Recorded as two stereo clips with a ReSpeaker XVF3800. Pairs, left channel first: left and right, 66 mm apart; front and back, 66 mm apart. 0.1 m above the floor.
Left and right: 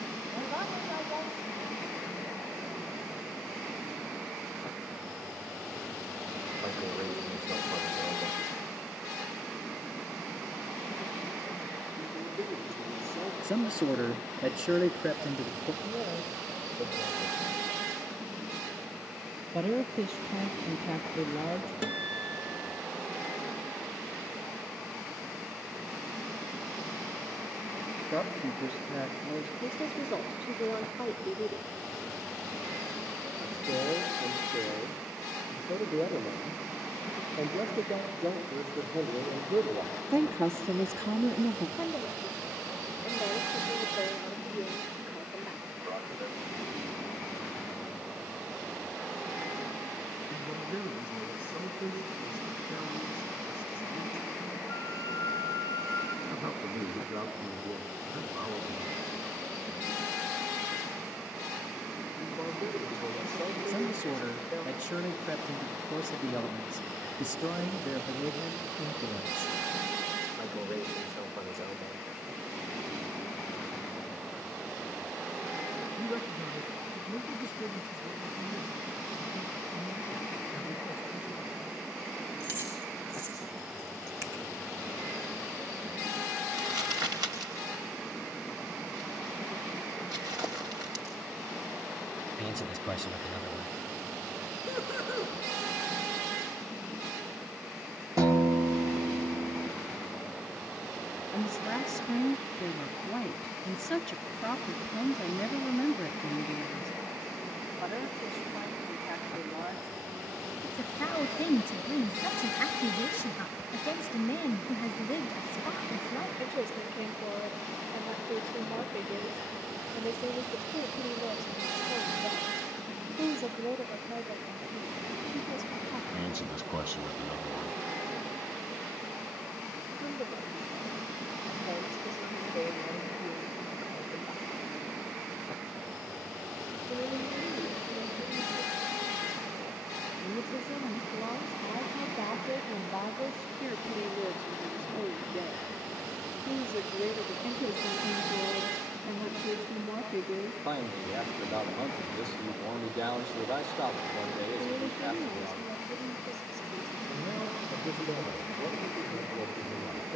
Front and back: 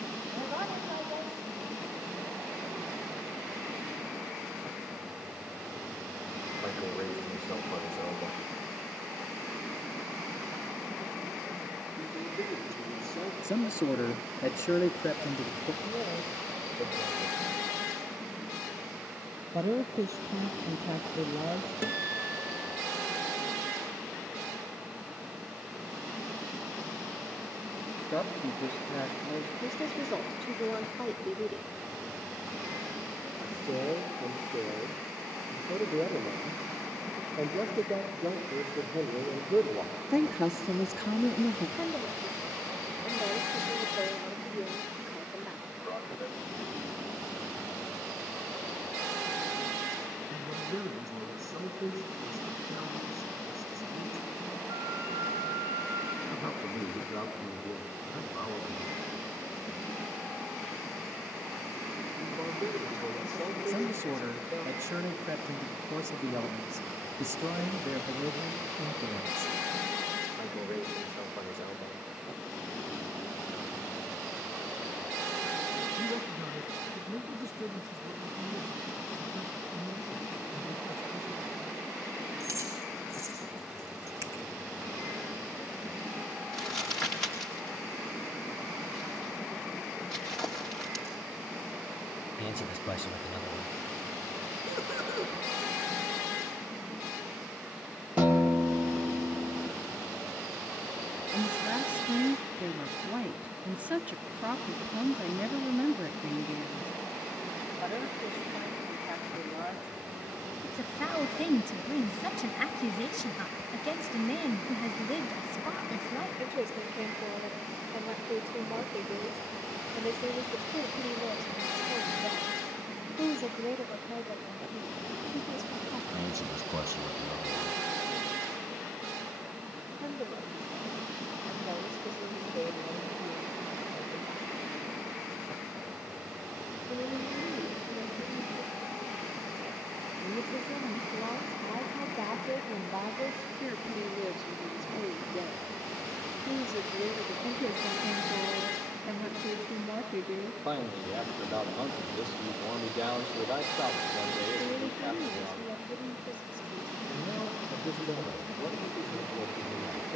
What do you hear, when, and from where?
0.3 s a woman speaking: 135° right, 7.5 m; by 2.9 s 130° right, 9 m
6.6 s a man speaking: 70° right, 7 m
12.0 s a man speaking: 75° right, 2 m
13.4 s a man speaking: 30° right, 1.9 m
15.8 s a man speaking: 65° right, 3.5 m
19.5 s a woman speaking: 160° right, 2 m
21.8 s a guitar: 150° right, 1.3 m
28.1 s a woman speaking: 35° right, 1.5 m
29.6 s a woman speaking: 80° right, 1.3 m
33.4 s a man speaking: 115° right, 4 m
40.1 s a woman speaking: 100° right, 1.4 m
41.8 s a woman speaking: 85° right, 1.4 m
45.8 s a man speaking: 70° right, 7 m
50.3 s a man speaking: 140° right, 5.5 m
54.7 s a flute: 65° right, 6 m
56.2 s a man speaking: 55° right, 5 m
62.2 s a man speaking: 115° right, 4.5 m
63.7 s a man speaking: 145° right, 2.5 m
70.4 s a man speaking: 120° right, 5.5 m
76.0 s a man speaking: 145° right, 3.5 m
82.4 s keys jangling: 135° right, 6 m
84.2 s a finger snap: 135° right, 3 m
86.5 s crumpling: 80° right, 5 m
92.4 s a man speaking: 20° right, 1.3 m
94.7 s laughter: 145° right, 5 m
98.2 s a guitar: 115° right, 3 m
101.3 s a woman speaking: 155° left, 1.1 m
107.8 s a woman speaking: 110° right, 6 m
110.6 s a woman speaking: 65° left, 1.2 m
116.4 s a woman speaking: 125° right, 2.5 m
120.7 s a woman speaking: 80° right, 2.5 m
126.1 s a man speaking: 140° right, 3 m
130.0 s a woman speaking: 110° right, 5.5 m
136.9 s a woman speaking: 80° right, 9.5 m
140.2 s a woman speaking: 55° right, 2 m
143.6 s a woman speaking: 105° right, 2.0 m
147.4 s a woman speaking: 110° right, 2 m
150.7 s a man speaking: 115° right, 3.5 m
154.6 s a woman speaking: 115° right, 2.5 m
157.1 s a man speaking: 80° right, 6.5 m